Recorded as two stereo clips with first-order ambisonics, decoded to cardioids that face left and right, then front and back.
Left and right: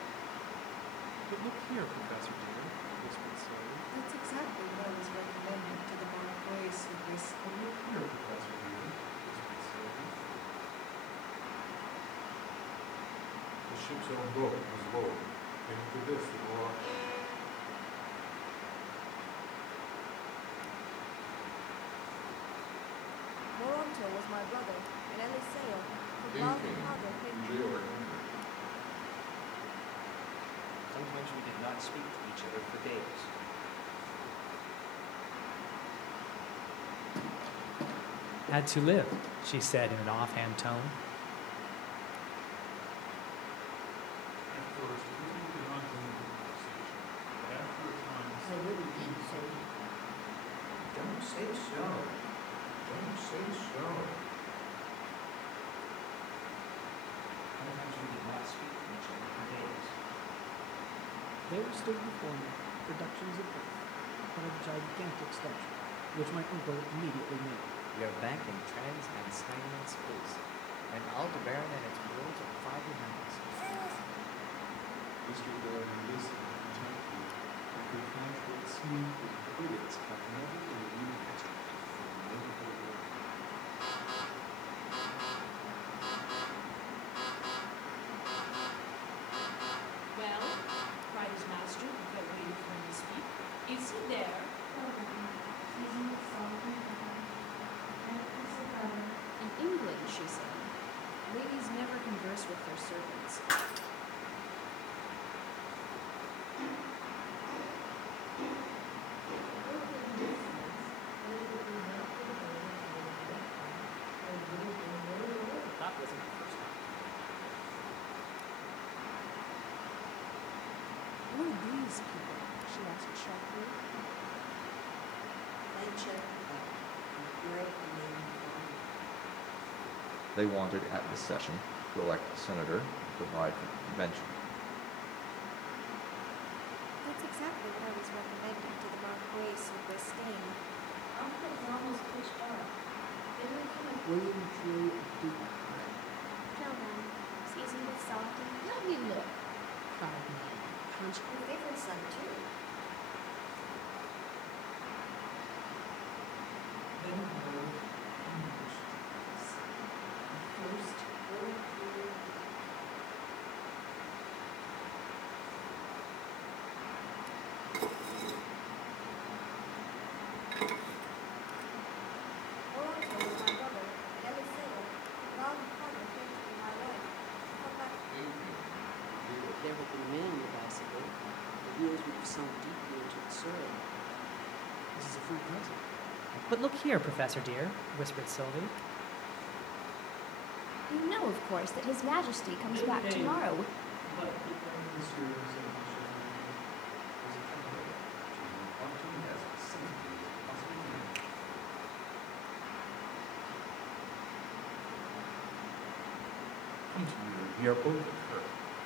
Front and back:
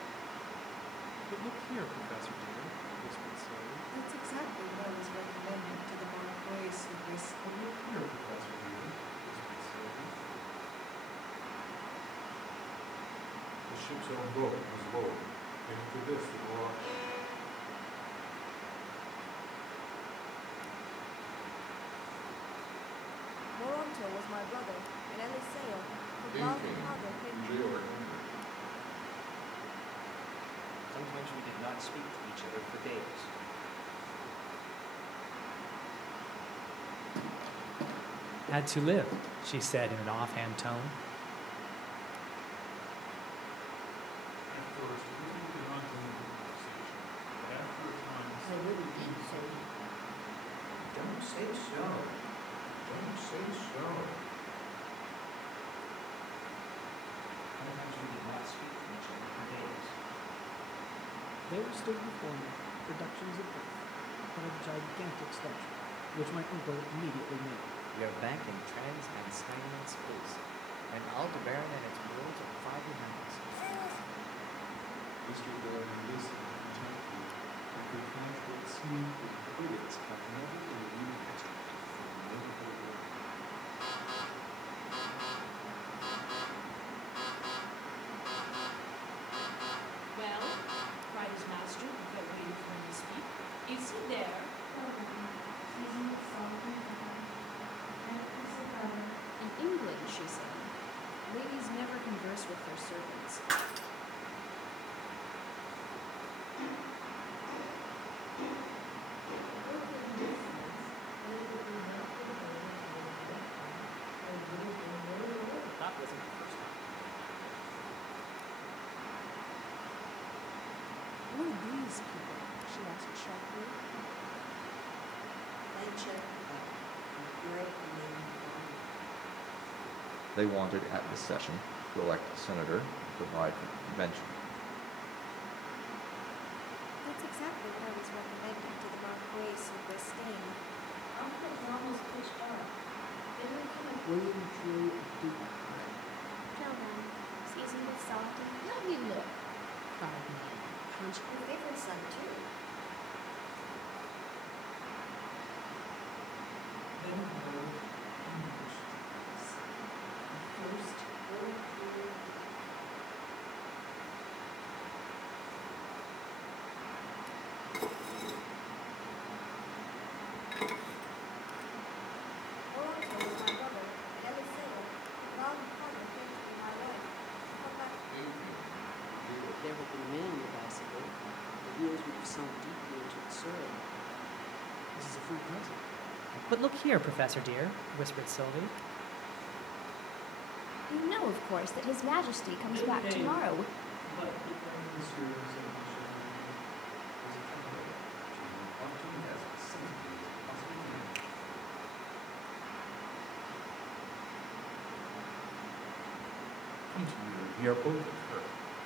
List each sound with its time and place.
1.3 s a man speaking: 90° right, 0.6 m
3.9 s a woman speaking: 100° left, 1.8 m
7.4 s a man speaking: 85° left, 5.5 m
13.7 s a man speaking: 115° left, 3 m
16.8 s a violin: 70° left, 2.5 m
23.6 s a woman speaking: 70° left, 0.7 m
26.3 s a man speaking: 155° left, 4 m
30.9 s a man speaking: 105° left, 1.5 m
37.1 s footsteps: 150° left, 2 m; by 39.4 s 110° left, 2 m
38.5 s a man speaking: 105° left, 0.5 m
44.5 s a man speaking: 35° left, 5.5 m
48.4 s a woman speaking: 170° right, 0.7 m
50.7 s a man speaking: 150° left, 4.5 m
52.6 s a man speaking: 70° left, 5 m
57.6 s a man speaking: 100° left, 5.5 m
61.5 s a man speaking: 60° right, 0.6 m
67.9 s a man speaking: 145° left, 1.0 m
73.5 s a squeak: 5° left, 1.1 m
75.2 s a man speaking: 100° left, 3 m
79.5 s a man speaking: 145° right, 1.7 m
83.8 s an alarm: 70° left, 7.5 m
90.1 s a woman speaking: 115° left, 2 m
94.7 s a woman speaking: 70° left, 7.5 m
99.4 s a woman speaking: 50° left, 0.9 m
103.5 s breaking glass: 115° left, 2.0 m
106.6 s ticking: 70° left, 7.5 m
109.6 s a woman speaking: 65° left, 4 m
115.8 s a man speaking: 145° right, 1.1 m
121.3 s a woman speaking: 95° left, 0.6 m
125.7 s a woman speaking: 115° left, 2.5 m
130.3 s a man speaking: 170° right, 0.6 m
137.0 s a woman speaking: 55° right, 0.8 m
141.1 s a woman speaking: 50° left, 6 m
144.1 s a woman speaking: 40° right, 0.9 m
146.6 s a woman speaking: 165° left, 1.2 m
148.6 s a woman speaking: 130° right, 0.7 m
151.3 s a woman speaking: 165° right, 2.5 m
157.0 s a woman speaking: 65° left, 7 m
161.3 s a woman speaking: 150° left, 4 m
167.7 s dishes clattering: 90° right, 0.7 m
172.7 s a woman speaking: 35° left, 2 m
178.1 s a man speaking: 90° left, 4.5 m
179.6 s a woman speaking: 70° right, 1.0 m
184.9 s a man speaking: 95° left, 1.2 m
186.5 s a man speaking: 170° right, 0.6 m
190.9 s a woman speaking: 35° left, 0.5 m
192.7 s a man speaking: 75° left, 8.5 m
194.6 s a man speaking: 100° left, 5 m
201.2 s a finger snap: 140° right, 1.2 m
206.9 s a man speaking: 125° right, 1.2 m